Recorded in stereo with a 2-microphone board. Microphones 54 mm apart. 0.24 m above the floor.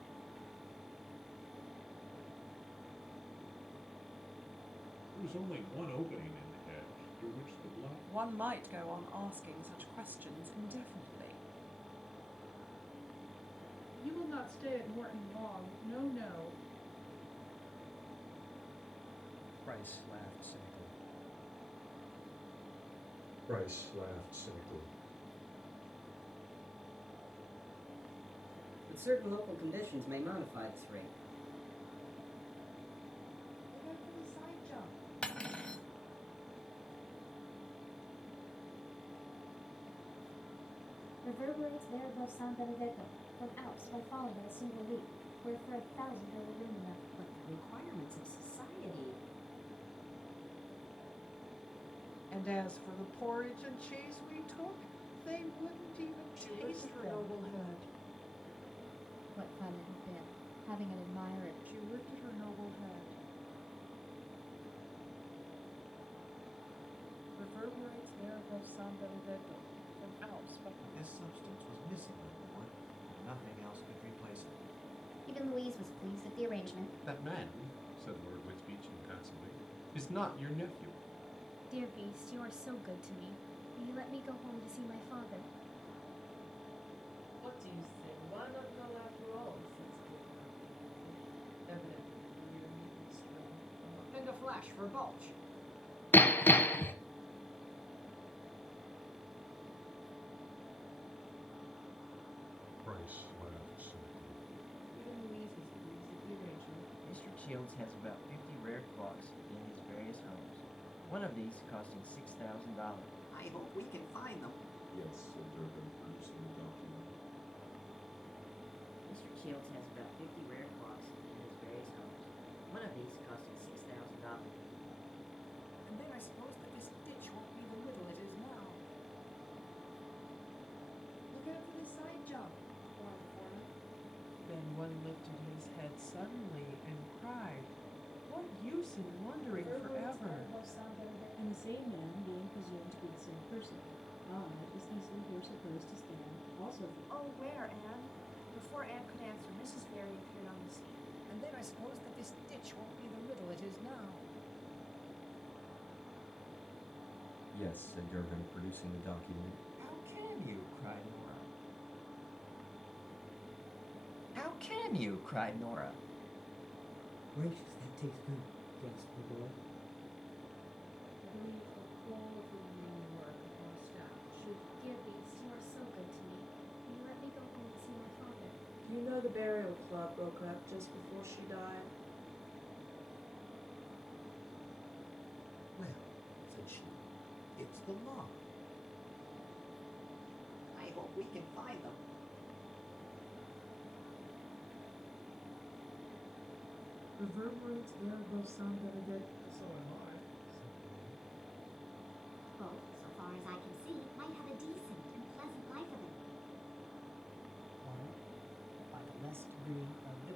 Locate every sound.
5.1 s a man speaking: 10° left (ahead or behind), 3.5 m
8.1 s a woman speaking: 35° right (ahead or behind), 1.1 m
14.0 s a woman speaking: 20° left (ahead or behind), 3.5 m
19.7 s a man speaking: 35° left (ahead or behind), 1.1 m
23.5 s a man speaking: 25° right (ahead or behind), 4.5 m
28.9 s a man speaking: 40° right (ahead or behind), 3 m
33.7 s a woman speaking: 20° left (ahead or behind), 1.5 m
35.2 s cutlery clinking: 20° left (ahead or behind), 0.8 m
41.2 s a woman speaking: 45° left (ahead or behind), 2 m
47.2 s a woman speaking: 20° left (ahead or behind), 2.5 m
52.3 s a woman speaking: 25° left (ahead or behind), 1.2 m
56.4 s a woman speaking: 5° left (ahead or behind), 1.4 m
59.4 s a woman speaking: 20° right (ahead or behind), 0.9 m
61.6 s a woman speaking: 25° right (ahead or behind), 1.1 m
67.4 s a woman speaking: 30° right (ahead or behind), 1.1 m
70.8 s a man speaking: 20° right (ahead or behind), 1.8 m
75.2 s a woman speaking: 10° left (ahead or behind), 1.2 m
77.1 s a man speaking: 10° left (ahead or behind), 1.6 m
81.7 s a woman speaking: 10° right (ahead or behind), 1.2 m
87.4 s a woman speaking: 10° right (ahead or behind), 5.5 m
94.1 s a man speaking: 20° right (ahead or behind), 1.9 m
96.1 s hammering: 40° left (ahead or behind), 1.1 m
102.8 s a man speaking: 25° right (ahead or behind), 1.3 m
104.9 s a woman speaking: 40° left (ahead or behind), 3.5 m
107.0 s a man speaking: 25° left (ahead or behind), 1.1 m
113.3 s a man speaking: 55° left (ahead or behind), 2.5 m
114.9 s a man speaking: 60° left (ahead or behind), 3.5 m
119.1 s a man speaking: 20° left (ahead or behind), 3 m
125.9 s a man speaking: 40° left (ahead or behind), 1.5 m
131.3 s a woman speaking: 30° left (ahead or behind), 3 m
134.5 s a woman speaking: 10° left (ahead or behind), 1.3 m
139.5 s a woman speaking: 5° right (ahead or behind), 5 m
141.4 s a woman speaking: 60° left (ahead or behind), 4.5 m
147.1 s a woman speaking: 15° left (ahead or behind), 1.7 m
151.3 s a man speaking: 5° right (ahead or behind), 1.0 m
157.5 s a man speaking: 40° left (ahead or behind), 1.2 m
159.8 s a woman speaking: 55° right (ahead or behind), 1.8 m
164.3 s a woman speaking: 15° left (ahead or behind), 0.9 m
167.3 s a man speaking: 10° right (ahead or behind), 4 m
171.2 s a woman speaking: 25° right (ahead or behind), 3 m
174.8 s a woman speaking: 15° right (ahead or behind), 4.5 m
178.8 s a woman speaking: 55° right (ahead or behind), 3.5 m
185.8 s a man speaking: 50° left (ahead or behind), 2 m
190.7 s a man speaking: 10° right (ahead or behind), 5 m
197.2 s a woman speaking: 60° right (ahead or behind), 2 m
199.4 s a man speaking: 65° right (ahead or behind), 4 m
202.6 s a woman speaking: 15° right (ahead or behind), 2.5 m
207.8 s a man speaking: 50° right (ahead or behind), 2.0 m